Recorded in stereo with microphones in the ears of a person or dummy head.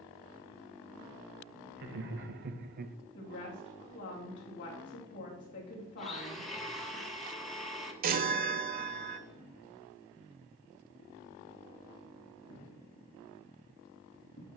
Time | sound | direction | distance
1.8 | laughter | 70° right (ahead or behind) | 1.2 m
3.1 | a woman speaking | 40° left (ahead or behind) | 3 m
6.0 | a blender | centre (ahead or behind) | 1.4 m
8.0 | a chime | 45° right (ahead or behind) | 0.7 m
12.5 | footsteps | 35° left (ahead or behind) | 4.5 m